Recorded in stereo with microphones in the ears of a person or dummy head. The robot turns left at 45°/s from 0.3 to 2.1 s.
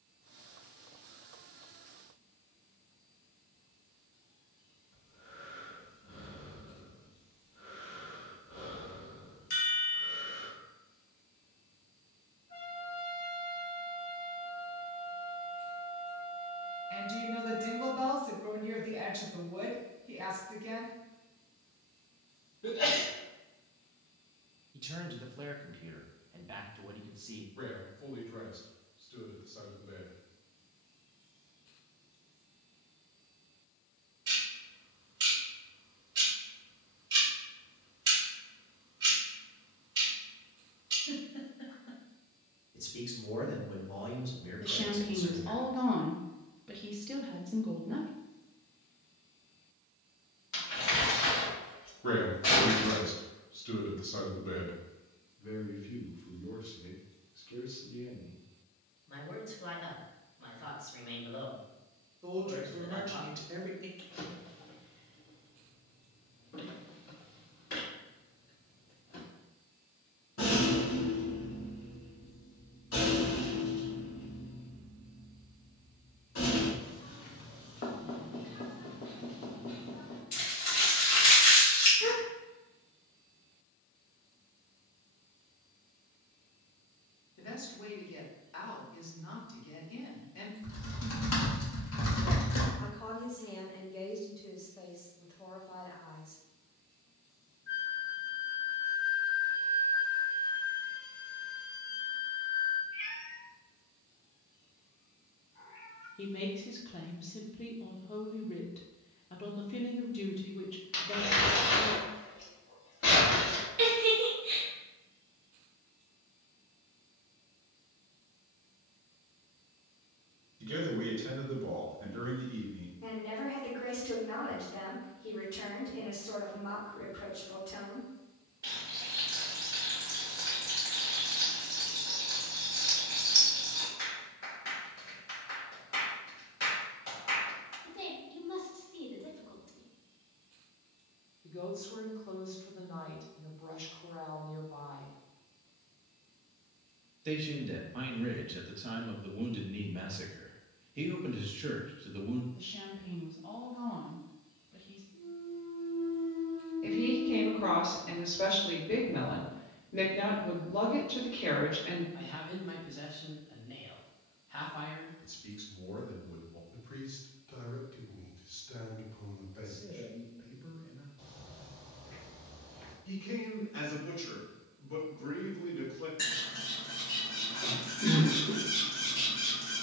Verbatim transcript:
And do you know the dingle bells that grow near the edge of the wood? He asked again. He turned to the flare computer and back to what he could see. Rhea, fully dressed, stood at the side of the bed. It speaks more than when volumes of mere The clicks champagne was all gone, but he still had some gold nugget. Rhea, fully dressed, stood at the side of the bed. Very few for your sake, scarcely any. My words fly up, my thoughts remain below. Gold drips were marching into every inch. The best way to get out is not to get in. And I caught his hand and gazed into his face with horrified eyes. He makes his claim simply on Holy Writ and on the feeling of duty which that Together we attended the ball, and during the evening, and never had the grace to acknowledge them, he returned in a sort of mock reproachful tone. Dave, you must see the difficulty. The goats were enclosed for the night in a brush corral nearby. Stationed at Pine Ridge at the time of the Wounded Knee massacre, he opened his church to the wounded. The champagne was all gone, but he's... If he came across an especially big melon, McNutt would lug it to the carriage and... I have in my possession a nail, half iron. It speaks more than when... The priest directed me to stand upon the bench. Said I need paper and a... He came as a butcher, but gravely declared...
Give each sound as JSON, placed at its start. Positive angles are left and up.
{"t": 4.9, "sound": "breathing", "side_deg": 75, "distance_m": 1.8}
{"t": 9.5, "sound": "a chime", "side_deg": 60, "distance_m": 0.8}
{"t": 12.5, "sound": "a trumpet", "side_deg": 55, "distance_m": 1.9}
{"t": 16.9, "sound": "a woman speaking", "side_deg": -15, "distance_m": 1.2}
{"t": 22.6, "sound": "a sneeze", "side_deg": 60, "distance_m": 1.7}
{"t": 24.7, "sound": "a man speaking", "side_deg": -20, "distance_m": 0.5}
{"t": 27.6, "sound": "a man speaking", "side_deg": 50, "distance_m": 1.1}
{"t": 34.3, "sound": "ticking", "side_deg": -20, "distance_m": 0.6}
{"t": 41.1, "sound": "a giggle", "side_deg": 60, "distance_m": 1.2}
{"t": 42.7, "sound": "a man speaking", "side_deg": 80, "distance_m": 1.3}
{"t": 44.6, "sound": "a woman speaking", "side_deg": 0, "distance_m": 0.5}
{"t": 50.5, "sound": "crumpling", "side_deg": 65, "distance_m": 1.4}
{"t": 52.0, "sound": "a man speaking", "side_deg": 60, "distance_m": 1.6}
{"t": 55.4, "sound": "a man speaking", "side_deg": 75, "distance_m": 1.9}
{"t": 59.1, "sound": "a man speaking", "side_deg": 70, "distance_m": 1.5}
{"t": 62.2, "sound": "a woman speaking", "side_deg": -20, "distance_m": 0.9}
{"t": 64.0, "sound": "a drawer", "side_deg": 70, "distance_m": 1.8}
{"t": 70.4, "sound": "a rattle", "side_deg": 70, "distance_m": 1.7}
{"t": 76.8, "sound": "knocking", "side_deg": 45, "distance_m": 0.8}
{"t": 80.3, "sound": "crumpling", "side_deg": 45, "distance_m": 1.2}
{"t": 82.0, "sound": "a gasp", "side_deg": 65, "distance_m": 0.7}
{"t": 87.4, "sound": "a woman speaking", "side_deg": 75, "distance_m": 1.2}
{"t": 90.6, "sound": "typing on a keyboard", "side_deg": 80, "distance_m": 1.0}
{"t": 92.8, "sound": "a woman speaking", "side_deg": 20, "distance_m": 0.6}
{"t": 97.7, "sound": "a flute", "side_deg": 85, "distance_m": 1.8}
{"t": 102.9, "sound": "a cat meowing", "side_deg": 60, "distance_m": 1.9}
{"t": 106.2, "sound": "a woman speaking", "side_deg": 25, "distance_m": 0.6}
{"t": 110.9, "sound": "crumpling", "side_deg": 70, "distance_m": 1.5}
{"t": 113.8, "sound": "a giggle", "side_deg": -35, "distance_m": 0.7}
{"t": 120.6, "sound": "a man speaking", "side_deg": -55, "distance_m": 0.8}
{"t": 123.0, "sound": "a woman speaking", "side_deg": 60, "distance_m": 1.0}
{"t": 128.6, "sound": "frying", "side_deg": -15, "distance_m": 0.8}
{"t": 134.0, "sound": "a clap", "side_deg": 75, "distance_m": 1.8}
{"t": 137.8, "sound": "a woman speaking", "side_deg": 75, "distance_m": 1.7}
{"t": 141.4, "sound": "a woman speaking", "side_deg": 55, "distance_m": 0.9}
{"t": 147.2, "sound": "a man speaking", "side_deg": -40, "distance_m": 0.8}
{"t": 152.5, "sound": "a woman speaking", "side_deg": 65, "distance_m": 1.4}
{"t": 155.1, "sound": "a clunk", "side_deg": 60, "distance_m": 1.6}
{"t": 156.8, "sound": "a woman speaking", "side_deg": 85, "distance_m": 1.5}
{"t": 162.1, "sound": "a man speaking", "side_deg": 30, "distance_m": 0.9}
{"t": 165.2, "sound": "a man speaking", "side_deg": 70, "distance_m": 1.5}
{"t": 166.7, "sound": "a man speaking", "side_deg": 45, "distance_m": 1.1}
{"t": 169.6, "sound": "a man speaking", "side_deg": 5, "distance_m": 0.9}
{"t": 171.2, "sound": "footsteps", "side_deg": 35, "distance_m": 1.6}
{"t": 173.1, "sound": "a man speaking", "side_deg": 70, "distance_m": 1.5}
{"t": 176.2, "sound": "a bird", "side_deg": 50, "distance_m": 1.0}